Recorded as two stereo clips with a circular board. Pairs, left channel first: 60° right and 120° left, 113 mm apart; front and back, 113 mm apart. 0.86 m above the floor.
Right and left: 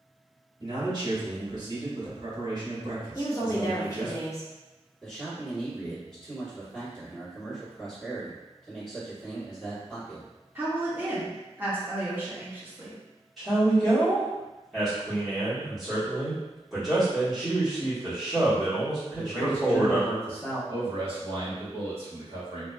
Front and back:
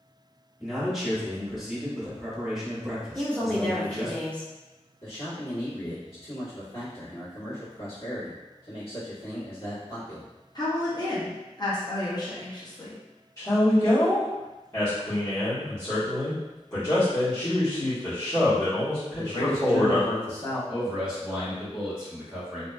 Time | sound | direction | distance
0.6 | a man speaking | 95° left | 1.1 m
3.1 | a woman speaking | 65° right | 0.6 m
5.0 | a man speaking | 25° left | 1.6 m
10.6 | a woman speaking | 50° left | 0.8 m
13.4 | a man speaking | 30° left | 1.1 m
19.1 | a man speaking | 10° left | 1.2 m
20.7 | a man speaking | 100° left | 1.2 m